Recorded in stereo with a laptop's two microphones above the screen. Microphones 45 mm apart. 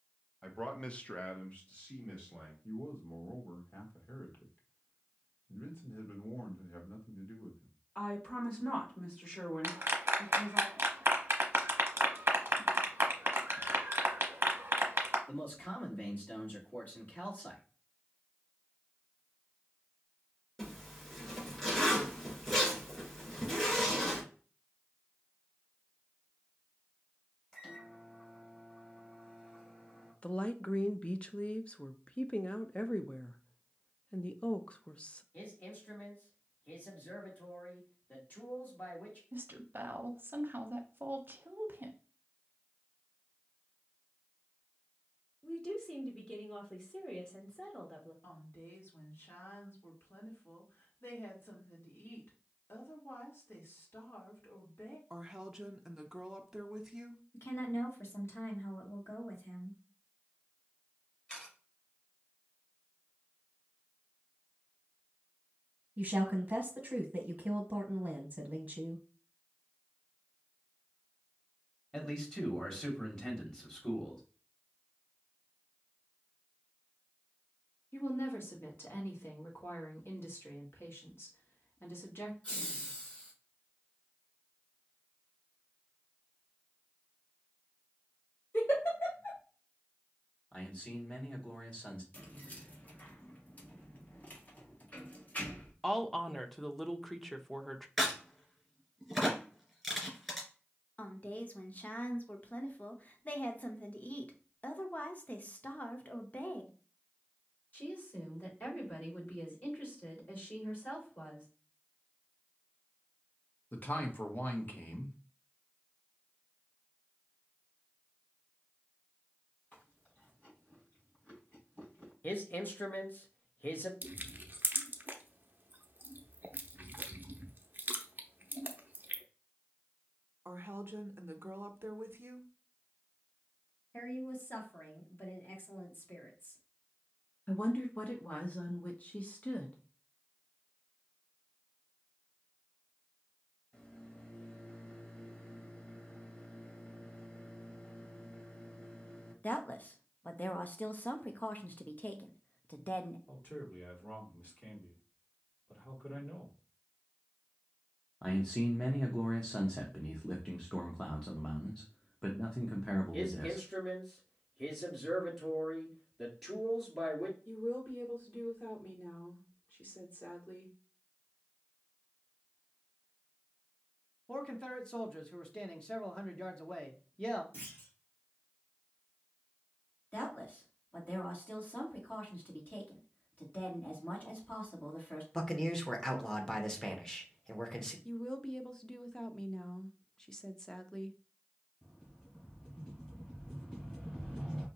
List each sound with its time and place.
0.4 s a man speaking: 10° left (ahead or behind), 0.8 m; by 2.5 s 20° left (ahead or behind), 1.7 m
2.6 s a man speaking: 55° left (ahead or behind), 1.2 m
8.0 s a woman speaking: 30° left (ahead or behind), 3.5 m
9.6 s a clap: 60° right (ahead or behind), 0.9 m
15.3 s a man speaking: 45° left (ahead or behind), 2.5 m
20.6 s a zipper: 10° left (ahead or behind), 3 m
27.5 s a microwave: 20° left (ahead or behind), 2.5 m
30.2 s a woman speaking: 30° left (ahead or behind), 0.5 m
35.3 s a man speaking: 40° left (ahead or behind), 2.5 m
39.3 s a woman speaking: 50° right (ahead or behind), 0.7 m
45.4 s a woman speaking: 20° left (ahead or behind), 0.9 m
48.2 s a woman speaking: 60° left (ahead or behind), 2 m
55.1 s a woman speaking: 10° right (ahead or behind), 0.6 m
57.3 s a woman speaking: 80° left, 1.6 m
61.3 s a camera shutter: 20° left (ahead or behind), 2.5 m
66.0 s a woman speaking: 40° right (ahead or behind), 1.1 m
71.9 s a man speaking: 15° left (ahead or behind), 2 m
77.9 s a woman speaking: 65° left (ahead or behind), 1.7 m
82.4 s laughter: 30° left (ahead or behind), 2.5 m
88.5 s a giggle: 60° left (ahead or behind), 2 m
90.5 s a man speaking: 25° left (ahead or behind), 1.9 m
92.1 s keys jangling: 35° left (ahead or behind), 1.4 m
95.8 s a woman speaking: 5° left (ahead or behind), 0.7 m
98.0 s a crack: 5° left (ahead or behind), 2.5 m
101.0 s a woman speaking: 35° left (ahead or behind), 0.7 m
107.7 s a woman speaking: 40° left (ahead or behind), 3.5 m
113.7 s a man speaking: 45° left (ahead or behind), 1.1 m
119.7 s chewing: 35° left (ahead or behind), 3.5 m
122.2 s a man speaking: 45° left (ahead or behind), 0.8 m
124.0 s crushing: 45° right (ahead or behind), 0.5 m
130.4 s a woman speaking: 55° right (ahead or behind), 0.6 m
133.9 s a woman speaking: 45° left (ahead or behind), 1.1 m
137.5 s a woman speaking: 35° left (ahead or behind), 0.8 m
143.7 s a microwave: 25° left (ahead or behind), 0.8 m
149.4 s a woman speaking: 40° left (ahead or behind), 0.5 m
153.3 s a man speaking: 40° left (ahead or behind), 2.5 m
158.2 s a man speaking: 15° left (ahead or behind), 0.8 m
163.1 s a man speaking: 10° left (ahead or behind), 3 m
167.4 s a woman speaking: 40° left (ahead or behind), 3 m
174.3 s a man speaking: 20° left (ahead or behind), 0.8 m
177.5 s a clunk: 55° left (ahead or behind), 2 m
180.1 s a woman speaking: 45° left (ahead or behind), 2.5 m
185.3 s a man speaking: 15° left (ahead or behind), 1.1 m
188.1 s a woman speaking: 15° left (ahead or behind), 0.7 m
191.8 s a rattle: 20° left (ahead or behind), 3.5 m